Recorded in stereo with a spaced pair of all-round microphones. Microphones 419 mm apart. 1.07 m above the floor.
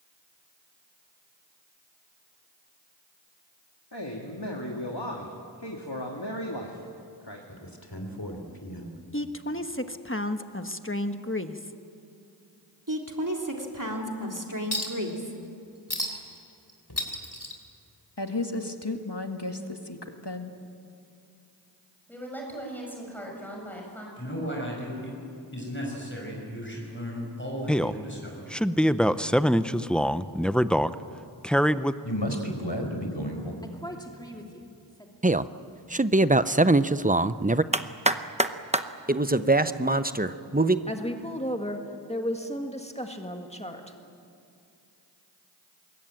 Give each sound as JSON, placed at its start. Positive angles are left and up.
{"t": 3.9, "sound": "a man speaking", "side_deg": 70, "distance_m": 2.5}
{"t": 7.5, "sound": "a man speaking", "side_deg": 55, "distance_m": 3.0}
{"t": 9.1, "sound": "a woman speaking", "side_deg": 30, "distance_m": 1.3}
{"t": 12.9, "sound": "a woman speaking", "side_deg": -50, "distance_m": 3.5}
{"t": 14.7, "sound": "a clink", "side_deg": 65, "distance_m": 3.5}
{"t": 18.2, "sound": "a woman speaking", "side_deg": 70, "distance_m": 2.0}
{"t": 22.1, "sound": "a woman speaking", "side_deg": 5, "distance_m": 7.0}
{"t": 24.2, "sound": "a man speaking", "side_deg": 30, "distance_m": 5.0}
{"t": 27.7, "sound": "a man speaking", "side_deg": 0, "distance_m": 0.7}
{"t": 32.0, "sound": "a man speaking", "side_deg": 90, "distance_m": 4.5}
{"t": 33.6, "sound": "a woman speaking", "side_deg": 10, "distance_m": 2.5}
{"t": 35.2, "sound": "a man speaking", "side_deg": -20, "distance_m": 0.5}
{"t": 37.7, "sound": "a clap", "side_deg": -15, "distance_m": 0.8}
{"t": 39.1, "sound": "a man speaking", "side_deg": -20, "distance_m": 0.8}
{"t": 40.9, "sound": "a woman speaking", "side_deg": 15, "distance_m": 1.8}